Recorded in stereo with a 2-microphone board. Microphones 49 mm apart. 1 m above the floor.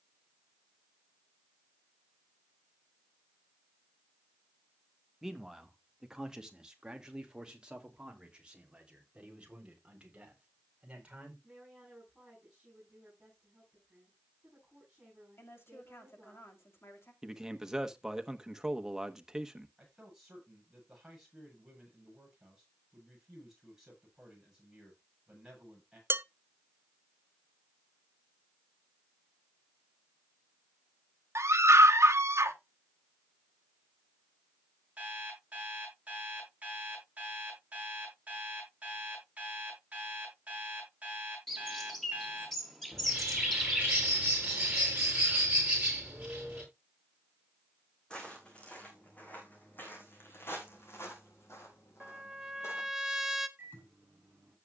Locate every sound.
5.2 s a man speaking: 5° right (ahead or behind), 1.3 m; by 11.3 s 20° right (ahead or behind), 4 m
11.4 s a woman speaking: 5° right (ahead or behind), 8 m
15.4 s a woman speaking: 60° left (ahead or behind), 3 m
17.2 s a man speaking: 10° right (ahead or behind), 1.0 m
19.8 s a man speaking: 10° right (ahead or behind), 9.5 m
26.1 s dishes clattering: 50° right (ahead or behind), 0.5 m
31.4 s a scream: 80° right, 1.4 m
35.0 s an alarm clock: 30° right (ahead or behind), 9 m
41.5 s a bird: 5° left (ahead or behind), 1.9 m
42.9 s a bird: 25° right (ahead or behind), 9.5 m
48.1 s footsteps: 20° left (ahead or behind), 4.5 m; by 52.9 s 80° left, 5 m
52.0 s a trumpet: 10° right (ahead or behind), 1.0 m
53.6 s a microwave: 40° right (ahead or behind), 8.5 m